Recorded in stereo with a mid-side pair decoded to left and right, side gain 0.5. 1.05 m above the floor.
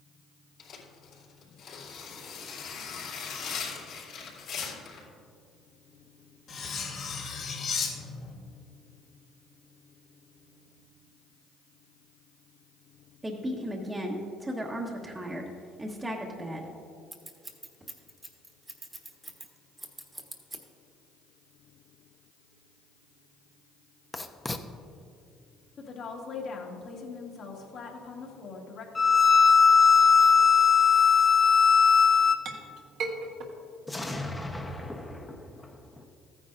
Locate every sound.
0.6 s tearing paper: 65° left, 3.5 m
6.5 s cutlery clinking: 55° left, 1.8 m
13.2 s a woman speaking: 20° right, 1.1 m
17.1 s scissors: 20° right, 1.3 m
24.1 s writing: 15° left, 0.7 m
25.8 s a woman speaking: 55° left, 2.0 m
28.9 s a violin: 20° left, 0.7 m
32.5 s a clink: 65° right, 1.3 m
33.9 s an explosion: 10° left, 1.0 m